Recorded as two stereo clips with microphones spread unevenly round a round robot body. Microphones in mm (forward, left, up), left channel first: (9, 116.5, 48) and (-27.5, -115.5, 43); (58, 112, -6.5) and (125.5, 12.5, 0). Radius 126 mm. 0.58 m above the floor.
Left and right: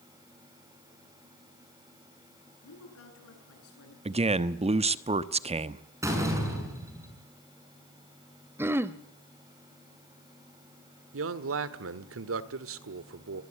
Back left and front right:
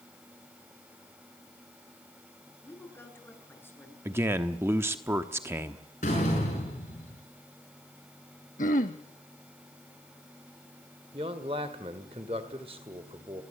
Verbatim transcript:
Again, blue spurts came. Young Lackman conducted a school for, bo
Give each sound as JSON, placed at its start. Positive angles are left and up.
{"t": 2.6, "sound": "a woman speaking", "azimuth_deg": 50, "distance_m": 9.0}
{"t": 4.0, "sound": "a man speaking", "azimuth_deg": -115, "distance_m": 1.0}
{"t": 6.0, "sound": "a door slam", "azimuth_deg": -175, "distance_m": 5.5}
{"t": 8.6, "sound": "throat clearing", "azimuth_deg": 180, "distance_m": 0.9}
{"t": 11.1, "sound": "a man speaking", "azimuth_deg": -120, "distance_m": 1.7}